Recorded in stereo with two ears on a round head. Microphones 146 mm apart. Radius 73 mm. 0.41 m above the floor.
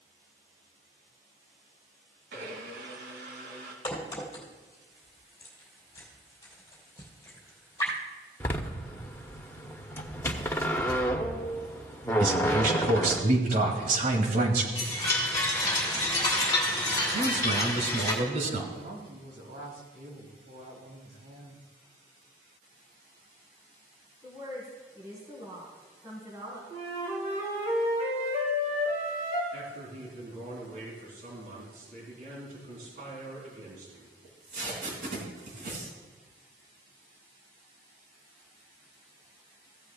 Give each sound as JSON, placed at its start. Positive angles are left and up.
{"t": 2.3, "sound": "a blender", "side_deg": -60, "distance_m": 2.5}
{"t": 3.9, "sound": "a crack", "side_deg": 20, "distance_m": 3.5}
{"t": 8.4, "sound": "a door slam", "side_deg": 15, "distance_m": 1.0}
{"t": 12.2, "sound": "a man speaking", "side_deg": -55, "distance_m": 2.0}
{"t": 14.8, "sound": "a chime", "side_deg": 20, "distance_m": 3.0}
{"t": 17.1, "sound": "a man speaking", "side_deg": -45, "distance_m": 1.7}
{"t": 18.7, "sound": "a woman speaking", "side_deg": -60, "distance_m": 3.0}
{"t": 24.2, "sound": "a woman speaking", "side_deg": -25, "distance_m": 3.5}
{"t": 26.7, "sound": "a flute", "side_deg": -40, "distance_m": 3.0}
{"t": 29.5, "sound": "a man speaking", "side_deg": -60, "distance_m": 3.5}
{"t": 34.2, "sound": "tape being pulled", "side_deg": -50, "distance_m": 4.0}